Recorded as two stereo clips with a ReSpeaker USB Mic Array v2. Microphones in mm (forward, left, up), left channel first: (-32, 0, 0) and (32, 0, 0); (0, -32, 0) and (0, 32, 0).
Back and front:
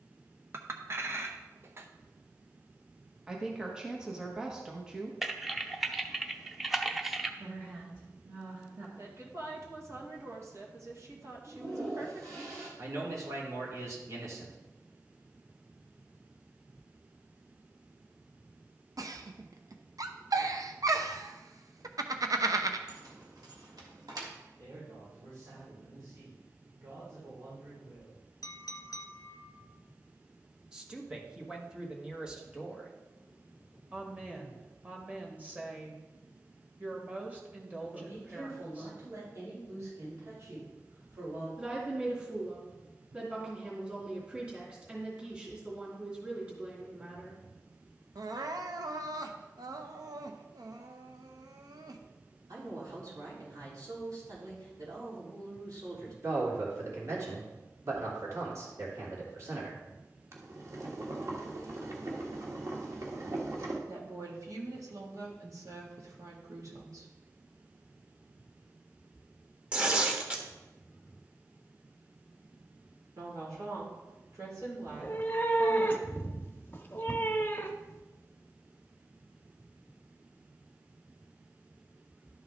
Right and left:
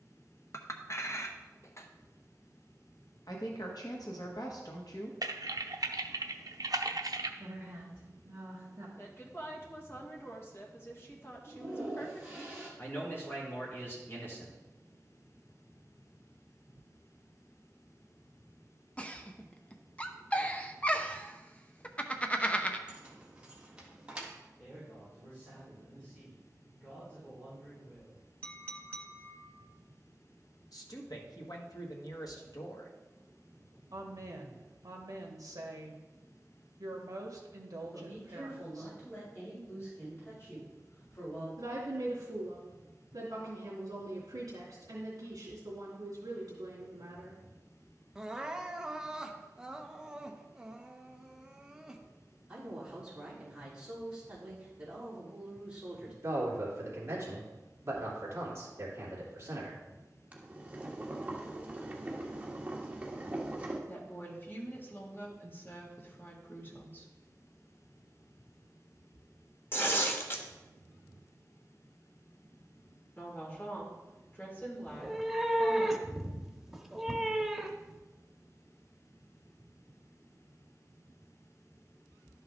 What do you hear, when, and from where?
0.5 s a clink: 50° right, 0.8 m
3.3 s a woman speaking: 80° right, 1.2 m
5.2 s typing on a keyboard: 85° left, 0.6 m
7.4 s a woman speaking: 35° left, 2.0 m
9.0 s a woman speaking: 40° right, 1.9 m
11.5 s a toilet flushing: 10° left, 4 m
12.8 s a man speaking: 35° right, 2.5 m
19.0 s a giggle: 20° right, 0.7 m
22.9 s keys jangling: 15° left, 1.6 m
24.6 s a man speaking: 20° right, 4 m
28.4 s a clink: 155° right, 0.9 m
30.7 s a man speaking: 75° right, 1.4 m
33.9 s a woman speaking: 65° left, 1.7 m
37.9 s a woman speaking: 40° right, 4.5 m
41.6 s a woman speaking: 70° left, 3 m
48.1 s crying: 10° left, 0.7 m
52.5 s a woman speaking: 20° left, 3.5 m
56.2 s a man speaking: 45° left, 3 m
60.3 s boiling: 25° left, 1.4 m
63.9 s a woman speaking: 30° right, 1.9 m
69.7 s tearing paper: 65° right, 1.1 m
73.2 s a woman speaking: 30° right, 4.5 m
74.9 s a cat meowing: 175° left, 0.8 m